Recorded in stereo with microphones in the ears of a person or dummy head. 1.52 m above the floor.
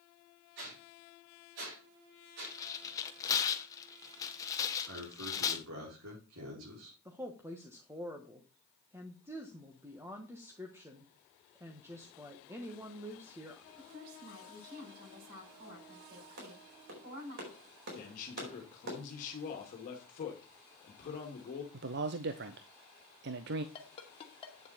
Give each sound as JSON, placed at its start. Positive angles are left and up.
{"t": 0.6, "sound": "a whoosh", "side_deg": -60, "distance_m": 4.5}
{"t": 2.4, "sound": "tearing paper", "side_deg": 15, "distance_m": 1.2}
{"t": 4.9, "sound": "a man speaking", "side_deg": -80, "distance_m": 5.0}
{"t": 7.0, "sound": "a woman speaking", "side_deg": -10, "distance_m": 1.2}
{"t": 13.8, "sound": "a woman speaking", "side_deg": -60, "distance_m": 7.0}
{"t": 16.4, "sound": "a clap", "side_deg": -65, "distance_m": 4.5}
{"t": 17.9, "sound": "a man speaking", "side_deg": 40, "distance_m": 2.0}
{"t": 21.7, "sound": "a man speaking", "side_deg": -55, "distance_m": 0.6}
{"t": 23.8, "sound": "a ringtone", "side_deg": 30, "distance_m": 2.0}